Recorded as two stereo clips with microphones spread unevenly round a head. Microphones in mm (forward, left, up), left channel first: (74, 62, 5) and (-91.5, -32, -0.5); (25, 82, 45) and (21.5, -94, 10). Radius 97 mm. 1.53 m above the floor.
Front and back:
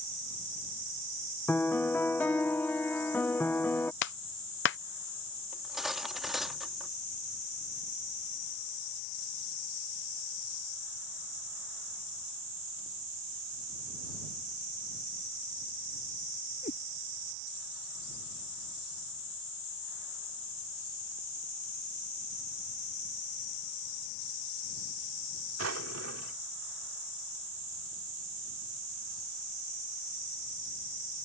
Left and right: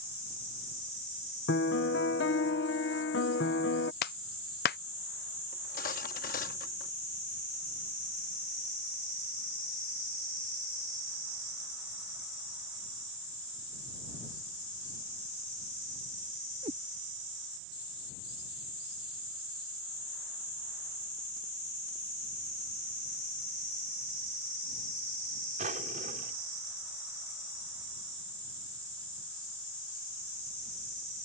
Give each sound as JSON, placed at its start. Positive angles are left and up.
{"t": 1.5, "sound": "a piano", "azimuth_deg": 110}
{"t": 4.0, "sound": "a clap", "azimuth_deg": 55}
{"t": 5.5, "sound": "cutlery clinking", "azimuth_deg": 120}
{"t": 16.6, "sound": "a cat meowing", "azimuth_deg": -25}
{"t": 25.6, "sound": "a drawer", "azimuth_deg": -150}